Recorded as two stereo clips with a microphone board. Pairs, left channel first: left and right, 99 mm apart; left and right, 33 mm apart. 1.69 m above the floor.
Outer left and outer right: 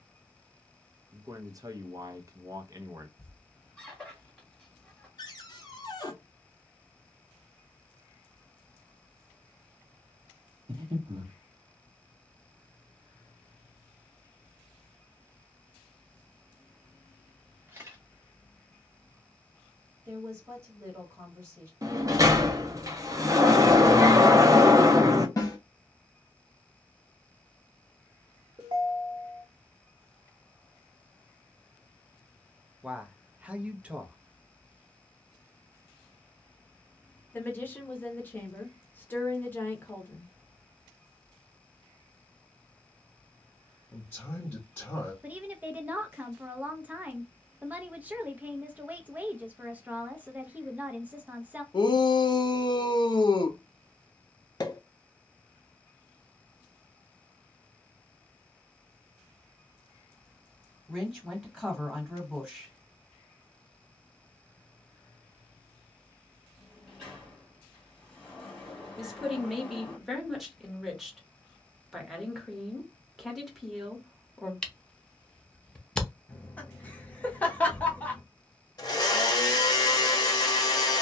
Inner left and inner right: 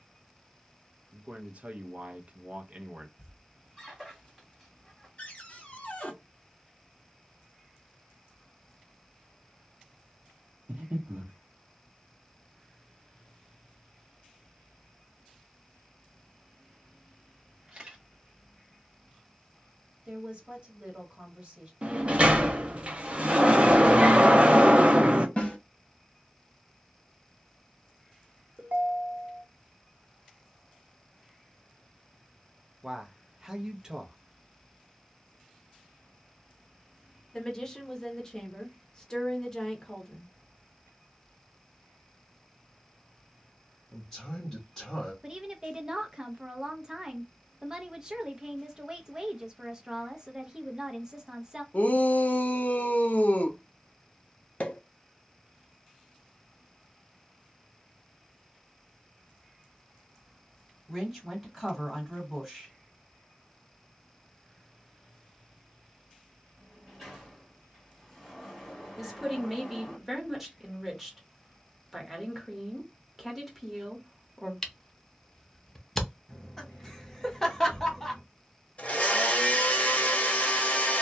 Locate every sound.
1.1 s a man speaking: 40° right (ahead or behind), 0.6 m
3.2 s a squeak: 5° left (ahead or behind), 1.3 m
5.2 s a cupboard door: 45° left (ahead or behind), 0.8 m
10.7 s breathing: 55° right (ahead or behind), 0.8 m
17.7 s a camera shutter: 25° right (ahead or behind), 1.0 m
20.1 s a woman speaking: 25° right (ahead or behind), 1.2 m
21.8 s a sliding door: 35° right (ahead or behind), 0.5 m
25.4 s a snare drum: 35° left (ahead or behind), 0.9 m
28.6 s a ringtone: 50° right (ahead or behind), 0.8 m
32.8 s a man speaking: 15° right (ahead or behind), 0.6 m
37.3 s a woman speaking: 20° left (ahead or behind), 0.6 m
43.9 s a man speaking: 15° left (ahead or behind), 0.8 m
45.2 s a woman speaking: 15° right (ahead or behind), 0.6 m
51.7 s a shout: 50° left (ahead or behind), 0.6 m
54.6 s a pop: 40° left (ahead or behind), 0.6 m
60.9 s a woman speaking: 10° right (ahead or behind), 1.3 m
66.6 s a sliding door: 5° left (ahead or behind), 1.3 m
69.0 s a woman speaking: 5° right (ahead or behind), 1.0 m
74.6 s a camera shutter: 10° left (ahead or behind), 0.5 m
76.3 s laughter: 15° left (ahead or behind), 0.7 m
78.8 s a blender: 40° left (ahead or behind), 0.9 m